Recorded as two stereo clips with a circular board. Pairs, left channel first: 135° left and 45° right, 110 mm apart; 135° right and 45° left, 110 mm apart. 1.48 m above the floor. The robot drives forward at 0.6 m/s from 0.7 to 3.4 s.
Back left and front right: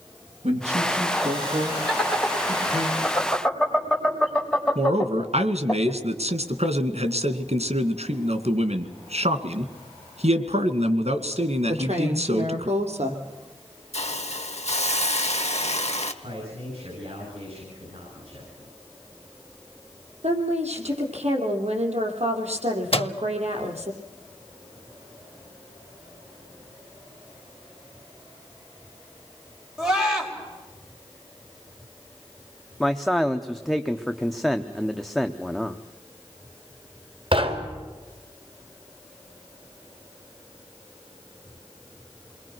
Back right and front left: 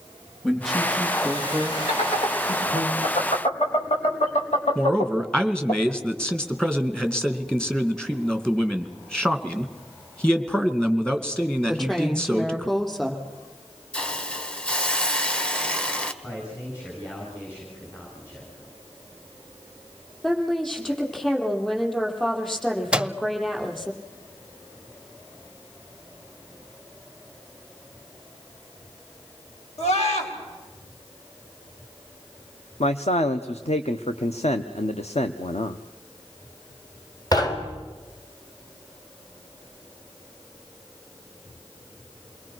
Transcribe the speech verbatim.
Moreover, I was amazed that since the president had said he considered the treatment of the women shocking, he had pardoned them without stating that he did so to Mariposa. By its nature, the allegations could not be checked. Suddenly, she took a candle and went into her father's study for a great atlas. My silence was taken for consent, and the descent went on.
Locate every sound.
0.4 s a man speaking: 45° right, 3 m; by 2.9 s 70° right, 2.5 m
1.9 s laughter: 140° right, 5.5 m; by 5.8 s 145° right, 6.5 m
4.8 s a man speaking: 50° right, 2 m
11.7 s a woman speaking: 50° right, 4 m
13.9 s a hiss: 145° left, 1.3 m
16.2 s a man speaking: 65° right, 9 m
20.2 s a woman speaking: 50° right, 4.5 m
22.9 s a microwave: 125° left, 0.8 m
29.8 s a scream: 135° right, 5.5 m
32.8 s a man speaking: 135° right, 0.9 m
37.3 s knocking: 80° right, 2.5 m